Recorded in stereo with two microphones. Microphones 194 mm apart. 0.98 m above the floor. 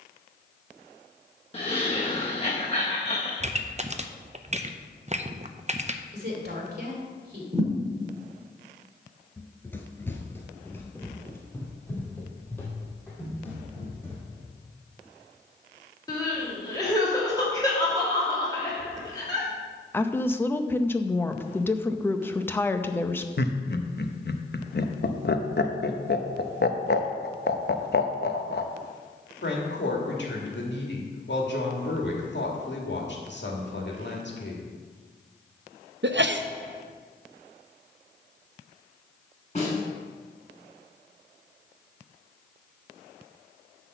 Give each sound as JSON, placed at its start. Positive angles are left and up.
{"t": 1.5, "sound": "laughter", "side_deg": 30, "distance_m": 0.9}
{"t": 3.4, "sound": "a pop", "side_deg": -35, "distance_m": 0.5}
{"t": 6.1, "sound": "a woman speaking", "side_deg": -55, "distance_m": 2.0}
{"t": 7.5, "sound": "a thud", "side_deg": -30, "distance_m": 1.1}
{"t": 9.4, "sound": "running footsteps", "side_deg": 10, "distance_m": 0.9}
{"t": 16.1, "sound": "crying", "side_deg": 20, "distance_m": 2.5}
{"t": 19.9, "sound": "a woman speaking", "side_deg": 10, "distance_m": 0.6}
{"t": 23.4, "sound": "laughter", "side_deg": 60, "distance_m": 0.9}
{"t": 29.4, "sound": "a woman speaking", "side_deg": 65, "distance_m": 2.0}
{"t": 36.0, "sound": "a sneeze", "side_deg": -65, "distance_m": 0.6}
{"t": 39.5, "sound": "a snare drum", "side_deg": 35, "distance_m": 4.5}